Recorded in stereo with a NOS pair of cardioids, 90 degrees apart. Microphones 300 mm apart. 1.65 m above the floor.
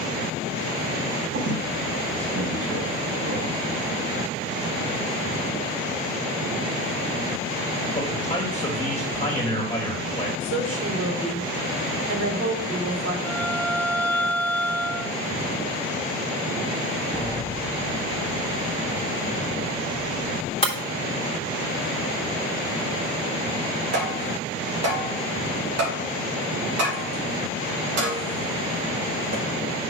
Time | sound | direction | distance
1.3 | a squeak | 60° right | 4 m
7.9 | a man speaking | 20° left | 3.5 m
10.4 | a woman speaking | 55° right | 4.5 m
13.2 | a violin | 5° left | 1.3 m
17.1 | a sliding door | 10° left | 1.0 m
20.6 | breaking glass | 20° left | 3 m
23.9 | tapping | 55° right | 3.5 m